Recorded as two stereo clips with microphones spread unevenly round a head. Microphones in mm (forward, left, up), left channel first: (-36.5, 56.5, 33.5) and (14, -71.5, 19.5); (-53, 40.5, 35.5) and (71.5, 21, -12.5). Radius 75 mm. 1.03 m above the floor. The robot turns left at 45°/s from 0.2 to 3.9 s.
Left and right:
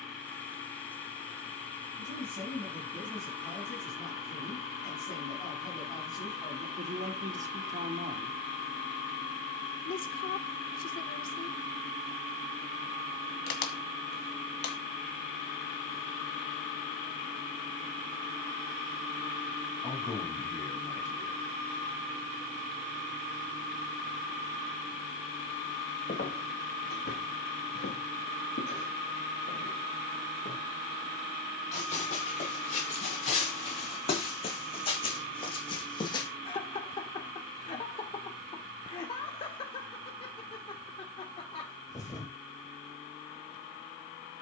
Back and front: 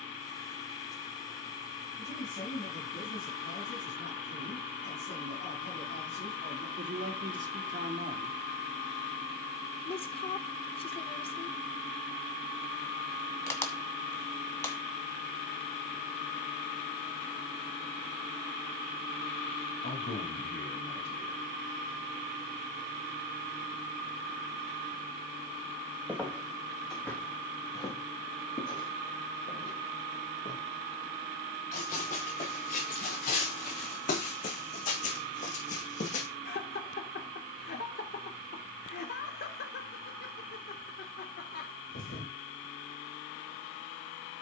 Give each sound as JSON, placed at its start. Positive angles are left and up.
{"t": 2.0, "sound": "a man speaking", "azimuth_deg": -100, "distance_m": 6.0}
{"t": 6.8, "sound": "a man speaking", "azimuth_deg": -30, "distance_m": 1.6}
{"t": 9.8, "sound": "a woman speaking", "azimuth_deg": 115, "distance_m": 1.1}
{"t": 13.5, "sound": "a crack", "azimuth_deg": 110, "distance_m": 1.9}
{"t": 19.8, "sound": "a man speaking", "azimuth_deg": 180, "distance_m": 7.5}
{"t": 26.1, "sound": "footsteps", "azimuth_deg": 75, "distance_m": 3.0}
{"t": 31.7, "sound": "running footsteps", "azimuth_deg": 155, "distance_m": 7.0}
{"t": 36.5, "sound": "laughter", "azimuth_deg": 160, "distance_m": 1.2}
{"t": 41.9, "sound": "a thud", "azimuth_deg": 175, "distance_m": 7.0}